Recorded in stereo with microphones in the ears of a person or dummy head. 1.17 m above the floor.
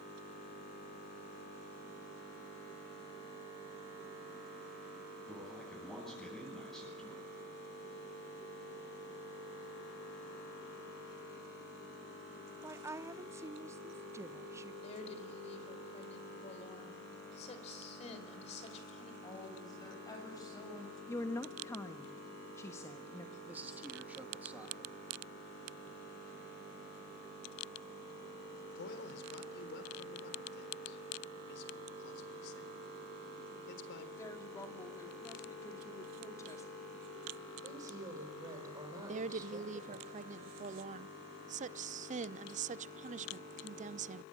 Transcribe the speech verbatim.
Well, I could once get in, I said to him. Why, I haven't seen you since dinner. She There did he leave her pregnant for long. Such sin and such pain. Oh, was there ever so? You are not kind, she said. Missus Teeter chuckled softly. Toil has brought you up from the run of things, Miss Crosby said. It's by their rumble and nothing to do with protest. Those yielding bread are not. There did he leave her pregnant and forlorn. Such sin and such punishment condemns him.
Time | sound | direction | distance
5.3 | a man speaking | centre (ahead or behind) | 9.5 m
12.6 | a woman speaking | 15° right (ahead or behind) | 0.5 m
14.8 | a woman speaking | 35° left (ahead or behind) | 5.5 m
19.2 | a woman speaking | 20° left (ahead or behind) | 6 m
21.1 | a woman speaking | 15° left (ahead or behind) | 1.3 m
23.5 | a man speaking | 5° right (ahead or behind) | 1.7 m
28.8 | a man speaking | 65° left (ahead or behind) | 3.5 m
34.2 | a woman speaking | 15° left (ahead or behind) | 3 m
37.6 | a woman speaking | 20° right (ahead or behind) | 4.5 m
39.1 | a woman speaking | 35° right (ahead or behind) | 0.6 m